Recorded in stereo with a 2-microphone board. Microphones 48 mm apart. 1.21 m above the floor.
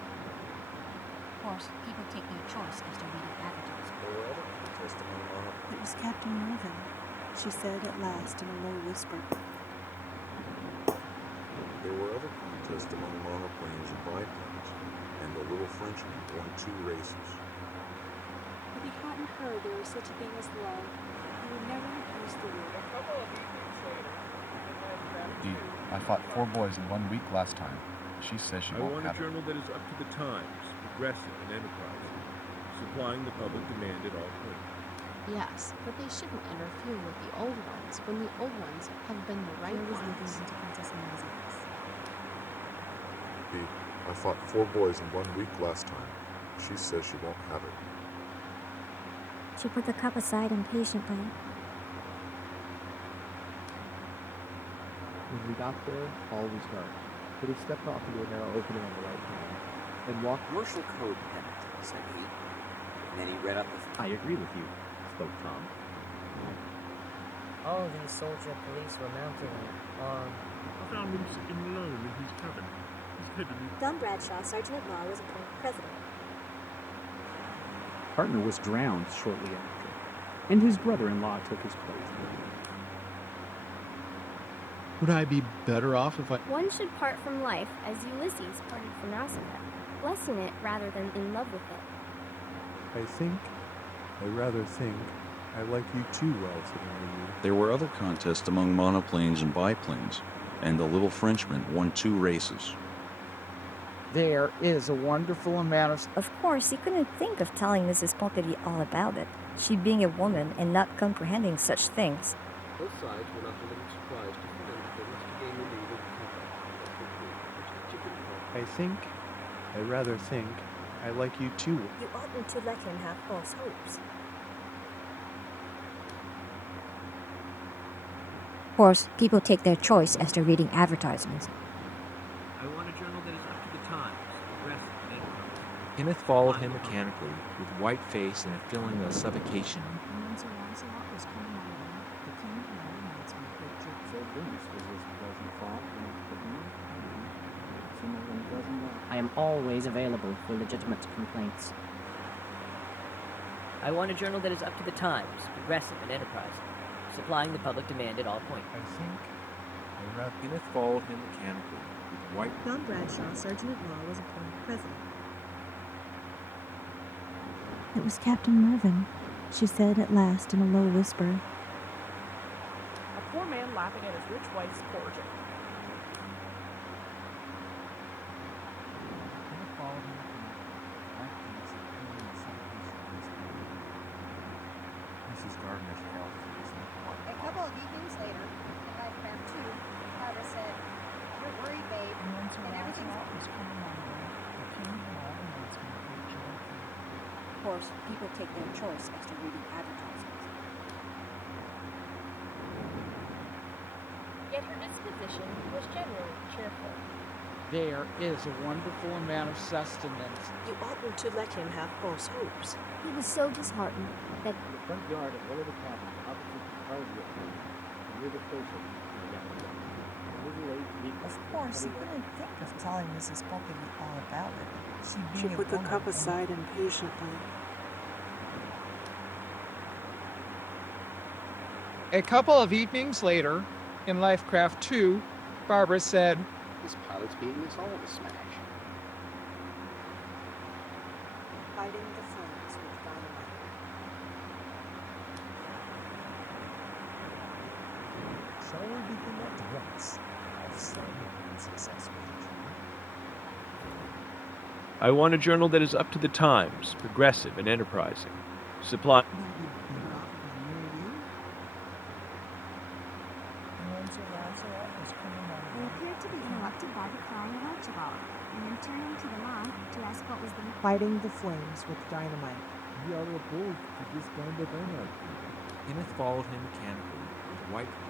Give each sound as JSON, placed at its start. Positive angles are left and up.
{"t": 1.4, "sound": "a woman speaking", "side_deg": -10}
{"t": 4.0, "sound": "a man speaking", "side_deg": 75}
{"t": 5.7, "sound": "a woman speaking", "side_deg": 70}
{"t": 9.3, "sound": "breaking glass", "side_deg": -80}
{"t": 11.8, "sound": "a man speaking", "side_deg": -75}
{"t": 18.8, "sound": "a woman speaking", "side_deg": 10}
{"t": 22.7, "sound": "a woman speaking", "side_deg": 45}
{"t": 25.4, "sound": "a man speaking", "side_deg": 30}
{"t": 28.7, "sound": "a man speaking", "side_deg": -45}
{"t": 35.3, "sound": "a woman speaking", "side_deg": -15}
{"t": 39.6, "sound": "a woman speaking", "side_deg": -80}
{"t": 43.5, "sound": "a man speaking", "side_deg": 85}
{"t": 49.6, "sound": "a woman speaking", "side_deg": 60}
{"t": 55.3, "sound": "a man speaking", "side_deg": -35}
{"t": 60.5, "sound": "a man speaking", "side_deg": -85}
{"t": 64.0, "sound": "a man speaking", "side_deg": 70}
{"t": 67.6, "sound": "a man speaking", "side_deg": -55}
{"t": 70.8, "sound": "a man speaking", "side_deg": 35}
{"t": 73.8, "sound": "a woman speaking", "side_deg": 65}
{"t": 78.2, "sound": "a man speaking", "side_deg": 70}
{"t": 85.0, "sound": "a man speaking", "side_deg": -20}
{"t": 86.5, "sound": "a woman speaking", "side_deg": 40}
{"t": 92.9, "sound": "a man speaking", "side_deg": 65}
{"t": 97.4, "sound": "a man speaking", "side_deg": 15}
{"t": 104.1, "sound": "a woman speaking", "side_deg": 80}
{"t": 106.2, "sound": "a woman speaking", "side_deg": 40}
{"t": 112.8, "sound": "a man speaking", "side_deg": 30}
{"t": 118.5, "sound": "a man speaking", "side_deg": 20}
{"t": 122.0, "sound": "a woman speaking", "side_deg": 55}
{"t": 128.8, "sound": "a woman speaking", "side_deg": 60}
{"t": 132.6, "sound": "a man speaking", "side_deg": -45}
{"t": 136.0, "sound": "a man speaking", "side_deg": -20}
{"t": 140.1, "sound": "a woman speaking", "side_deg": -80}
{"t": 144.1, "sound": "a man speaking", "side_deg": -70}
{"t": 149.1, "sound": "a man speaking", "side_deg": -55}
{"t": 153.8, "sound": "a man speaking", "side_deg": 45}
{"t": 158.7, "sound": "a man speaking", "side_deg": -5}
{"t": 160.4, "sound": "a man speaking", "side_deg": -40}
{"t": 162.7, "sound": "a woman speaking", "side_deg": -65}
{"t": 167.9, "sound": "a woman speaking", "side_deg": 70}
{"t": 173.2, "sound": "a woman speaking", "side_deg": -45}
{"t": 179.5, "sound": "a man speaking", "side_deg": -85}
{"t": 185.3, "sound": "a man speaking", "side_deg": -65}
{"t": 187.3, "sound": "a woman speaking", "side_deg": -70}
{"t": 192.2, "sound": "a woman speaking", "side_deg": 35}
{"t": 197.6, "sound": "a woman speaking", "side_deg": -60}
{"t": 204.5, "sound": "a woman speaking", "side_deg": -30}
{"t": 207.7, "sound": "a woman speaking", "side_deg": 15}
{"t": 210.6, "sound": "a woman speaking", "side_deg": -10}
{"t": 213.0, "sound": "a woman speaking", "side_deg": 55}
{"t": 214.7, "sound": "a man speaking", "side_deg": -55}
{"t": 221.2, "sound": "a woman speaking", "side_deg": -65}
{"t": 225.3, "sound": "a woman speaking", "side_deg": 55}
{"t": 232.1, "sound": "a woman speaking", "side_deg": -10}
{"t": 236.8, "sound": "a man speaking", "side_deg": -25}
{"t": 241.8, "sound": "a woman speaking", "side_deg": -65}
{"t": 248.6, "sound": "a man speaking", "side_deg": 85}
{"t": 253.5, "sound": "a cupboard door", "side_deg": 40}
{"t": 255.0, "sound": "a man speaking", "side_deg": 30}
{"t": 259.3, "sound": "a man speaking", "side_deg": -65}
{"t": 263.8, "sound": "a woman speaking", "side_deg": -45}
{"t": 265.7, "sound": "a woman speaking", "side_deg": 75}
{"t": 270.8, "sound": "a woman speaking", "side_deg": 80}
{"t": 272.9, "sound": "a man speaking", "side_deg": -50}
{"t": 275.9, "sound": "a man speaking", "side_deg": 5}